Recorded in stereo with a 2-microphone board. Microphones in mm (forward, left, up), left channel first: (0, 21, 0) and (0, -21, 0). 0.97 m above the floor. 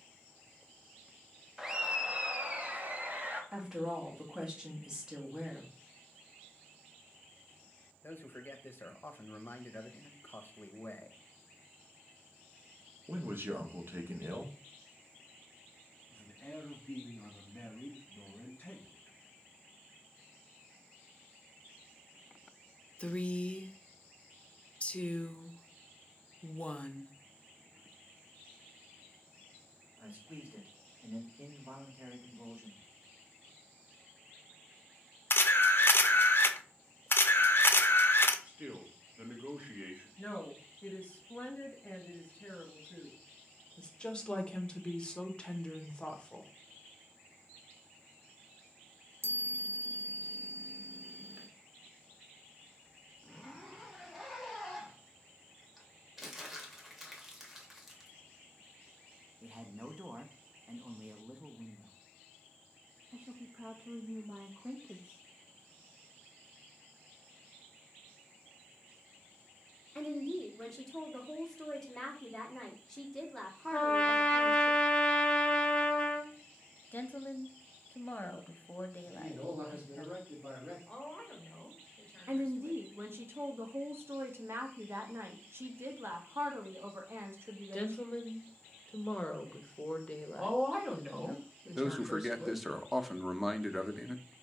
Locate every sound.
1.6 s laughter: 10° right (ahead or behind), 0.8 m; by 3.4 s 40° right (ahead or behind), 1.1 m
3.5 s a woman speaking: 15° right (ahead or behind), 1.7 m
8.0 s a man speaking: 55° left (ahead or behind), 0.7 m
13.1 s a man speaking: 60° right (ahead or behind), 0.9 m
16.1 s a man speaking: 40° left (ahead or behind), 1.5 m
23.0 s a woman speaking: 30° left (ahead or behind), 0.5 m
30.0 s a man speaking: 35° right (ahead or behind), 2 m
35.3 s a camera shutter: 55° left (ahead or behind), 0.5 m
38.5 s a man speaking: 35° right (ahead or behind), 1.2 m
40.2 s a woman speaking: 35° left (ahead or behind), 1.5 m
43.8 s a woman speaking: 20° left (ahead or behind), 0.8 m
49.2 s a chime: 60° right (ahead or behind), 0.9 m
53.2 s a zipper: centre (ahead or behind), 1.2 m
56.2 s crumpling: 5° right (ahead or behind), 1.2 m
59.4 s a man speaking: 25° right (ahead or behind), 0.6 m
63.1 s a woman speaking: 25° right (ahead or behind), 0.6 m
70.0 s a woman speaking: 10° left (ahead or behind), 1.5 m
73.7 s a trumpet: 20° left (ahead or behind), 1.1 m
76.9 s a woman speaking: 45° left (ahead or behind), 0.7 m
79.0 s a man speaking: 30° right (ahead or behind), 2.5 m
80.9 s a woman speaking: 25° left (ahead or behind), 1.3 m
82.3 s a woman speaking: 65° right (ahead or behind), 1.0 m
87.7 s a woman speaking: 25° left (ahead or behind), 0.8 m
90.4 s a woman speaking: 10° right (ahead or behind), 1.2 m
91.8 s a man speaking: 5° right (ahead or behind), 0.5 m